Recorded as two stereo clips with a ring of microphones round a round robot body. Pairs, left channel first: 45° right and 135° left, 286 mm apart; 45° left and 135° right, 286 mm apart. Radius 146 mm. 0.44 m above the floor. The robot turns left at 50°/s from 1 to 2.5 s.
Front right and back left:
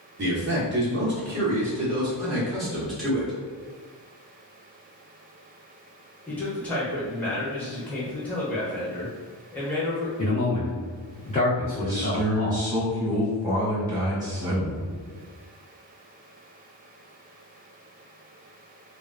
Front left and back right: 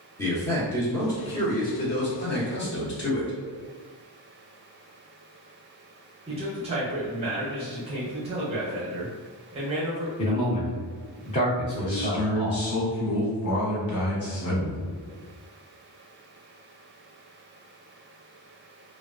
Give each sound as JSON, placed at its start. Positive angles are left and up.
{"t": 0.2, "sound": "a man speaking", "azimuth_deg": 120, "distance_m": 1.1}
{"t": 6.3, "sound": "a man speaking", "azimuth_deg": -120, "distance_m": 0.9}
{"t": 10.2, "sound": "a man speaking", "azimuth_deg": 0, "distance_m": 1.0}
{"t": 11.8, "sound": "a man speaking", "azimuth_deg": 60, "distance_m": 1.5}